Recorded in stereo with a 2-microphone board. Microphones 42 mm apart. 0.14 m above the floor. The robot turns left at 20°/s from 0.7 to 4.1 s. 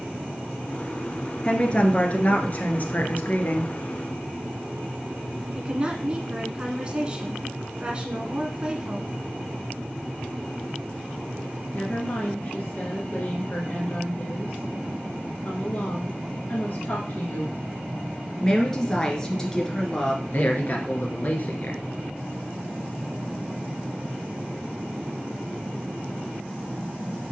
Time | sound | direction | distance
1.4 | a woman speaking | 145° left | 1.7 m
5.5 | a woman speaking | 25° right (ahead or behind) | 1.4 m
11.7 | a woman speaking | 45° left (ahead or behind) | 1.9 m
18.4 | a woman speaking | 15° left (ahead or behind) | 2.5 m
20.3 | a man speaking | 45° left (ahead or behind) | 2 m